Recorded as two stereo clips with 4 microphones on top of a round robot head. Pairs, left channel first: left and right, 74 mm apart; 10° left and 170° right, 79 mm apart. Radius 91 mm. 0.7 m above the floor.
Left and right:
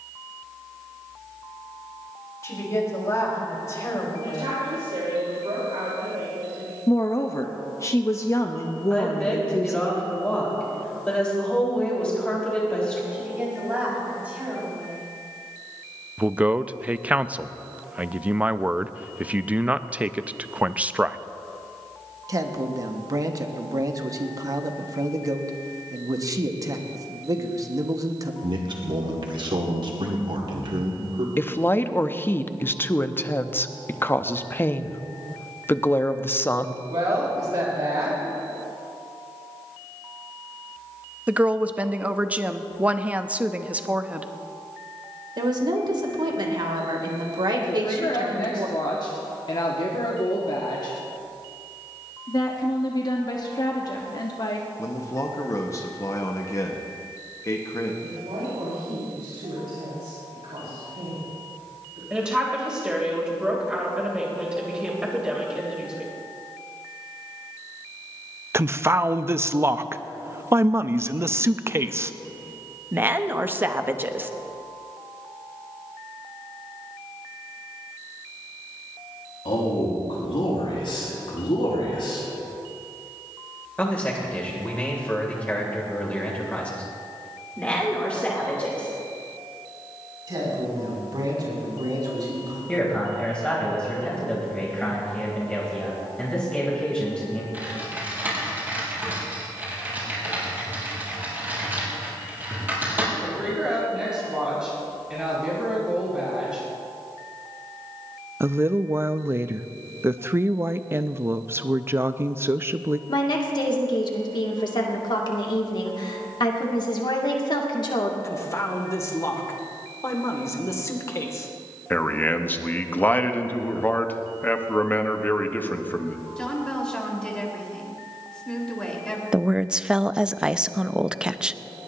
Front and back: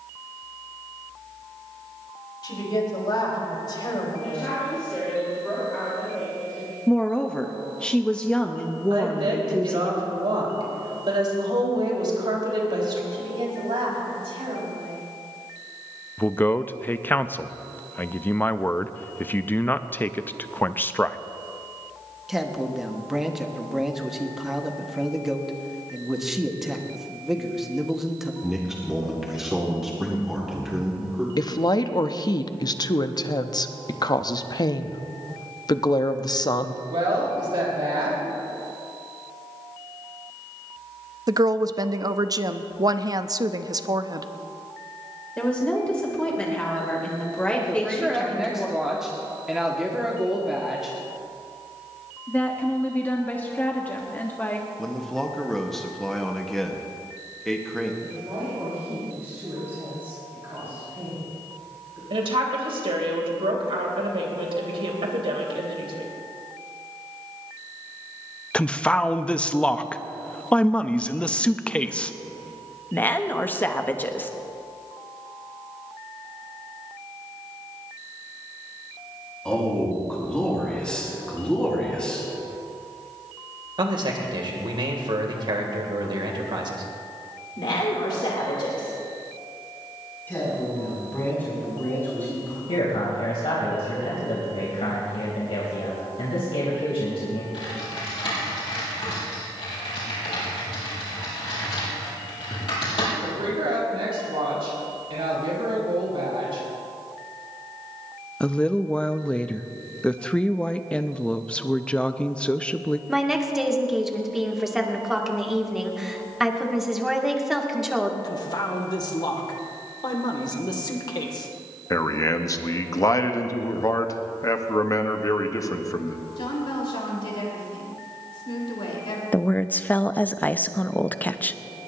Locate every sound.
2.4 s a woman speaking: 40° left, 4 m
4.2 s a woman speaking: 70° right, 4.5 m
6.9 s a woman speaking: 80° left, 0.9 m
8.9 s a woman speaking: 165° left, 4 m
13.1 s a woman speaking: 165° right, 5.5 m
16.2 s a man speaking: 35° right, 0.6 m
22.3 s a man speaking: 90° right, 1.4 m
28.4 s a man speaking: 85° right, 2.0 m
31.4 s a woman speaking: 30° left, 0.8 m
36.9 s a woman speaking: 135° right, 4.5 m
41.3 s a woman speaking: 160° right, 0.7 m
45.4 s a woman speaking: 70° right, 3 m
47.7 s a woman speaking: 105° left, 1.8 m
52.3 s a woman speaking: 75° left, 1.3 m
54.8 s a man speaking: 90° left, 1.3 m
58.0 s a woman speaking: 105° right, 5 m
62.1 s a woman speaking: 170° right, 3 m
68.5 s a man speaking: 60° right, 0.7 m
72.9 s a woman speaking: 45° right, 1.0 m
79.5 s a man speaking: 85° left, 7 m
83.8 s a man speaking: 165° left, 2.5 m
87.6 s a woman speaking: 15° left, 3 m
90.3 s a man speaking: 60° right, 6.5 m
92.7 s a man speaking: 10° left, 3.5 m
97.5 s typing on a keyboard: 25° right, 5.5 m
103.2 s a woman speaking: 170° right, 5 m
108.4 s a woman speaking: 60° right, 0.5 m
113.1 s a woman speaking: 105° left, 2.5 m
118.2 s a man speaking: 40° left, 2 m
121.9 s a man speaking: 30° left, 1.2 m
126.4 s a woman speaking: 10° left, 4 m
129.3 s a woman speaking: 25° right, 0.5 m